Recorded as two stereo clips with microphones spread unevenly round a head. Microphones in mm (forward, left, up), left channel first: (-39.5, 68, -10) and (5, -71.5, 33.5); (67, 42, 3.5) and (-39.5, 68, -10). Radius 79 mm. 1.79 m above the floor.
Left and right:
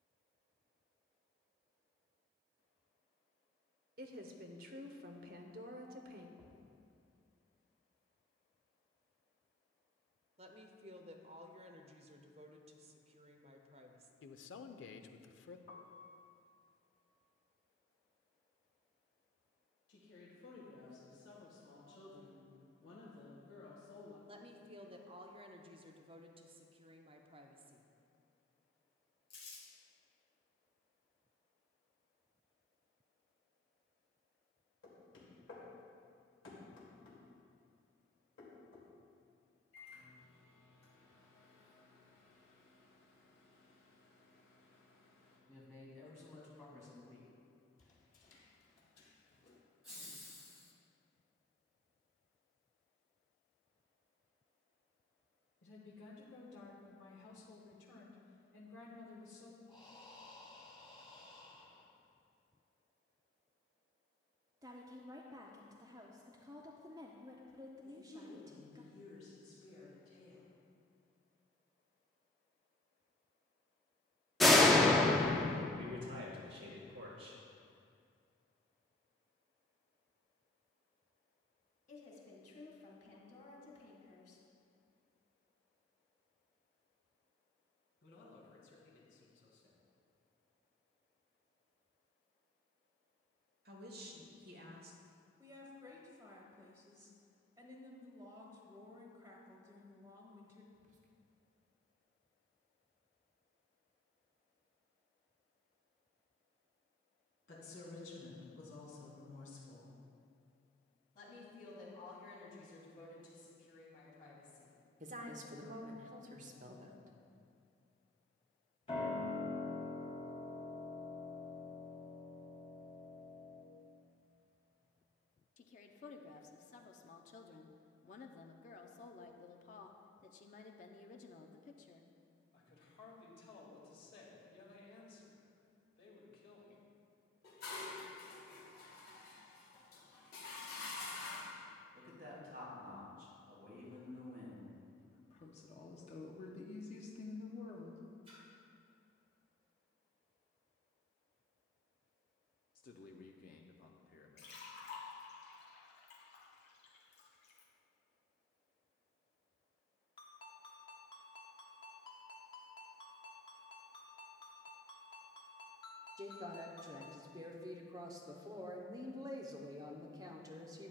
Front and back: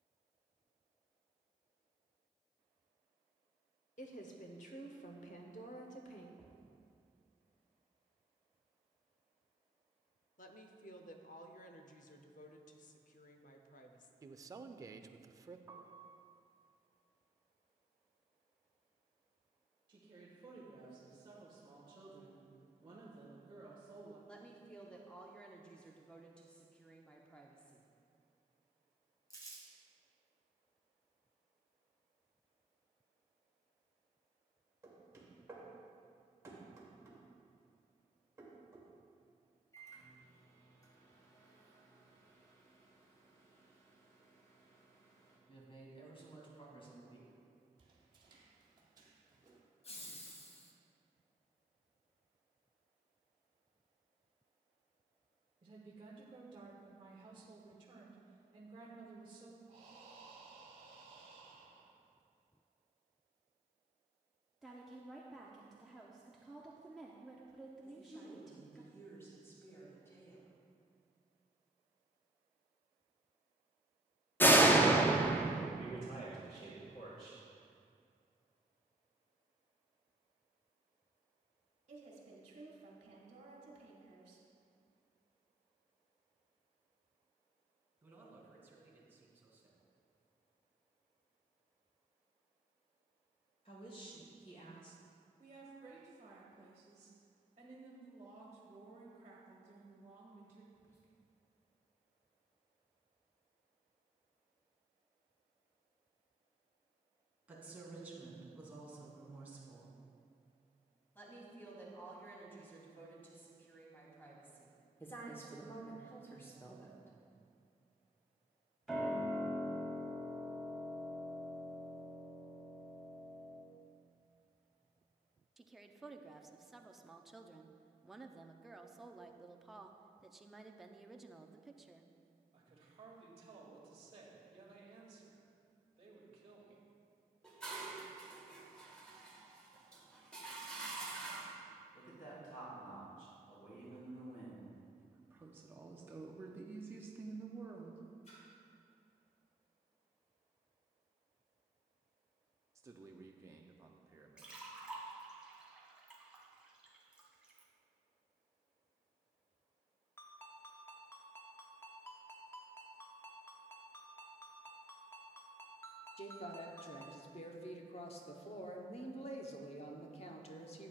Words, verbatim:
It has been true from Pandora to pain. Let me feel that all your energies are devoted to securing my privacy. He was so engaged with the first... She carried photographs of several small children. One of them, a girl, sold one. Let me feel that all your energies are devoted to securing my privacy. We have made ever so much progress in the week. It had begun to grow dark when my household returned, and grandmother was so... Daddy came right back into the house and called up the men who had put out the moonshine. For years and spare the tale. We retired to the shaded porch. It has been true from Pandora to Pankhurst. To an onlooker, it certainly didn't seem so simple. How is she? He asked. We have great fireplaces, and in them the logs roar and crackle during the long winter. But Sir Richmond was also remorseful. Let me feel that all your energies are devoted to securing my privacy. His eyes for the moment held her spellbound. She carried photographs of several small children, one of them a girl so like little Paul that she might have been the original of the picture. I could hardly tell what to say, yet I answered. They would kill me. Look at that top notch, a wave in the wind. Proves it all as though it were the easiest thing in the world. Steadily regained upon the pyramid. Jim got up, dragged his bare feet across the floor, and leaned lazily on the counter as he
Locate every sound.
4.0 s a woman speaking: 45° right, 0.8 m
6.4 s a thud: 105° right, 1.8 m
10.4 s a woman speaking: 20° right, 0.6 m
14.2 s a man speaking: 105° left, 0.6 m
15.7 s a piano: 125° left, 0.9 m
19.9 s a woman speaking: 115° left, 1.5 m
24.3 s a woman speaking: 90° right, 0.5 m
29.3 s crumpling: 45° left, 3 m
34.8 s knocking: 100° left, 2 m
39.7 s a microwave: 45° left, 3 m
45.5 s a man speaking: 30° left, 2.5 m
47.8 s footsteps: 145° left, 2 m; by 49.6 s 110° left, 2.5 m
49.8 s laughter: 15° left, 1.6 m
55.6 s a woman speaking: 115° left, 1.3 m
59.7 s breathing: 165° left, 1.9 m
64.6 s a woman speaking: 100° right, 0.5 m
67.8 s a woman speaking: 55° left, 2.5 m
74.4 s a door slam: 25° right, 0.5 m
75.8 s a man speaking: 70° right, 1.0 m
81.9 s a woman speaking: 150° left, 2 m
88.0 s a man speaking: 95° left, 2.5 m
93.7 s a woman speaking: 65° right, 1.4 m
95.4 s a woman speaking: 140° right, 1.2 m
100.7 s whispering: 80° right, 1.0 m
107.5 s a woman speaking: 90° left, 3 m
111.2 s a woman speaking: 60° left, 3 m
115.0 s a woman speaking: 85° right, 0.9 m
118.9 s a piano: 55° left, 1.7 m
125.6 s a woman speaking: 70° left, 0.6 m
132.5 s a man speaking: 130° left, 2 m
137.4 s dishes clattering: 65° left, 2.5 m
141.9 s a man speaking: 35° right, 3 m
145.0 s a woman speaking: 110° left, 0.7 m
148.2 s a splash: 25° right, 2 m
152.8 s a man speaking: 110° left, 0.5 m
154.4 s a splash: 85° left, 2 m
160.2 s a ringtone: 40° left, 0.9 m
166.2 s a woman speaking: 15° right, 0.8 m